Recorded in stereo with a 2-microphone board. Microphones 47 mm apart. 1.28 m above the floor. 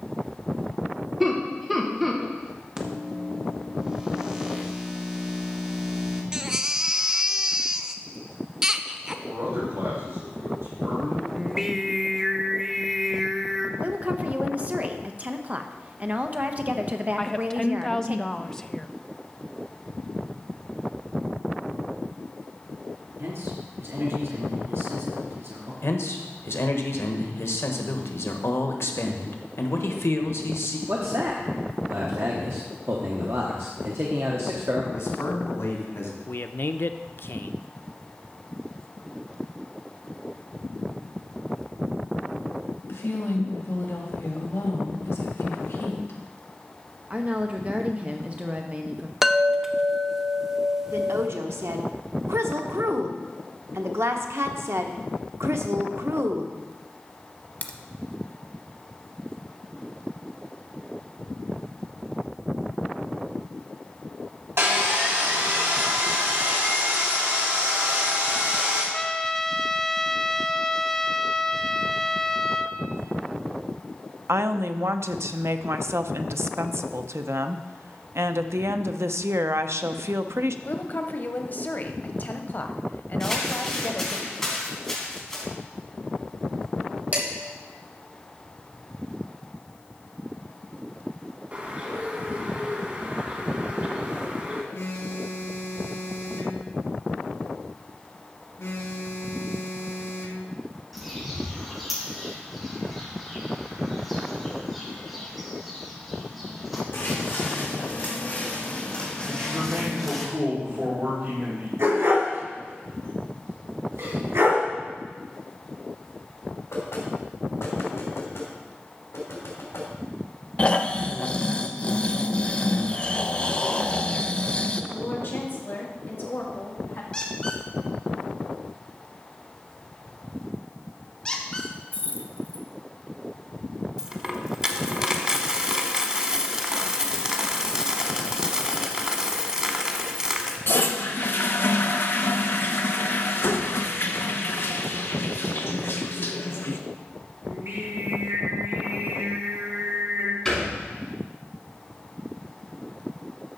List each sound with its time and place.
1.2 s laughter: 5° right (ahead or behind), 1.3 m
2.8 s a microwave: 20° right (ahead or behind), 1.3 m
6.3 s a baby crying: 15° right (ahead or behind), 0.5 m
9.3 s a man speaking: 80° right, 5.5 m
11.3 s singing: 5° right (ahead or behind), 0.6 m
13.8 s a woman speaking: 35° right (ahead or behind), 0.8 m
17.2 s a woman speaking: 10° left (ahead or behind), 0.5 m
23.2 s a man speaking: 70° right (ahead or behind), 3 m
25.8 s a man speaking: 75° left (ahead or behind), 1.3 m
30.9 s a man speaking: 70° right (ahead or behind), 1.0 m
34.9 s a man speaking: 90° left, 2.5 m
36.3 s a man speaking: 55° left (ahead or behind), 0.5 m
42.9 s a woman speaking: 80° left, 2.5 m
47.1 s a woman speaking: 30° right (ahead or behind), 0.7 m
49.2 s a chime: 10° right (ahead or behind), 0.8 m
50.9 s a woman speaking: 75° right (ahead or behind), 1.0 m
57.6 s a crack: 40° left (ahead or behind), 0.8 m
64.6 s sawing: 70° right (ahead or behind), 3 m
68.9 s a trumpet: 10° left (ahead or behind), 0.5 m
74.3 s a woman speaking: 85° right, 0.6 m
80.7 s a woman speaking: 45° left (ahead or behind), 0.9 m
83.2 s crumpling: 10° left (ahead or behind), 3.5 m
87.1 s dishes clattering: 40° right (ahead or behind), 4 m
91.5 s a bird: 35° right (ahead or behind), 1.9 m
94.7 s a phone buzzing: 80° left, 1.7 m
100.9 s a bird: 5° right (ahead or behind), 4.5 m
106.9 s footsteps: 55° left (ahead or behind), 3.5 m; by 110.2 s centre (ahead or behind), 2.5 m
109.2 s a man speaking: 45° right (ahead or behind), 5 m
111.8 s a dog barking: 75° right (ahead or behind), 4 m
116.7 s knocking: 80° left, 3.5 m
120.6 s snoring: 30° left (ahead or behind), 0.6 m
124.9 s a woman speaking: 55° left (ahead or behind), 2 m
127.1 s a squeak: 20° left (ahead or behind), 1.7 m
131.9 s keys jangling: 30° left (ahead or behind), 0.8 m
134.0 s a dropped coin: 20° right (ahead or behind), 1.2 m
140.7 s a toilet flushing: 55° left (ahead or behind), 0.8 m
147.4 s singing: 80° right, 3 m
150.4 s a thud: 10° left (ahead or behind), 5.5 m